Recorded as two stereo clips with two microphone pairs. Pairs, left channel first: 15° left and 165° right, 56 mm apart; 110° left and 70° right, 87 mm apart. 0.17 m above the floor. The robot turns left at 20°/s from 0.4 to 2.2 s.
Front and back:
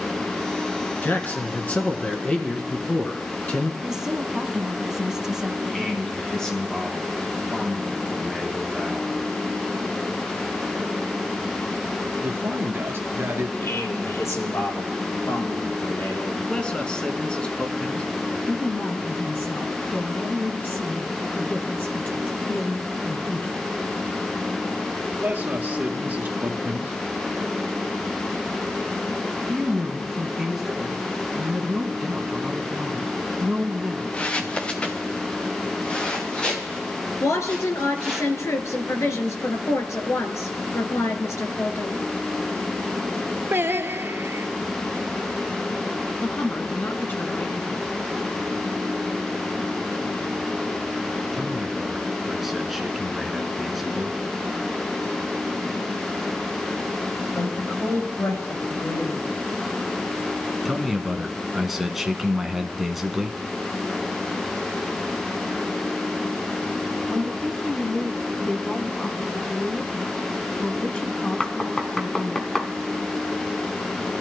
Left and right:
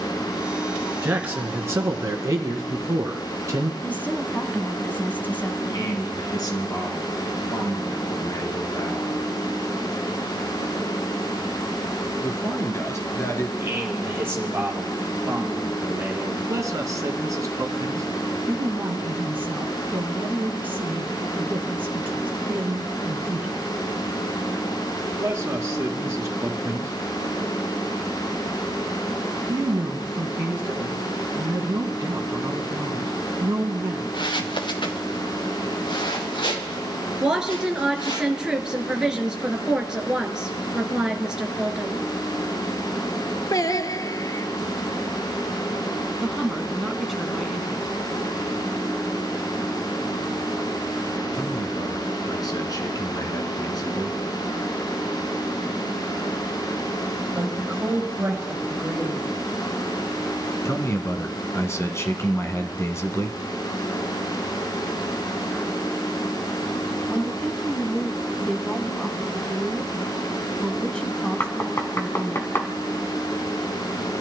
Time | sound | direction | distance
1.0 | a man speaking | 10° right | 1.7 m
3.8 | a woman speaking | 135° left | 1.4 m
5.7 | a man speaking | 90° left | 3 m
12.2 | a man speaking | 165° left | 2.5 m
13.6 | a man speaking | 10° right | 4.5 m
16.5 | a man speaking | 50° right | 1.8 m
18.5 | a man speaking | 15° right | 1.6 m
25.2 | a man speaking | 120° right | 2 m
29.5 | a man speaking | 85° right | 1.7 m
34.1 | footsteps | 80° left | 1.6 m
37.2 | a woman speaking | 10° left | 2 m
43.5 | singing | 155° left | 0.5 m
46.2 | a woman speaking | 15° left | 1.3 m
51.3 | a man speaking | 110° left | 1.9 m
57.4 | a woman speaking | 5° right | 6.5 m
60.6 | a man speaking | 110° left | 1.2 m
67.1 | a woman speaking | 45° left | 1.1 m
71.4 | knocking | 85° left | 1.5 m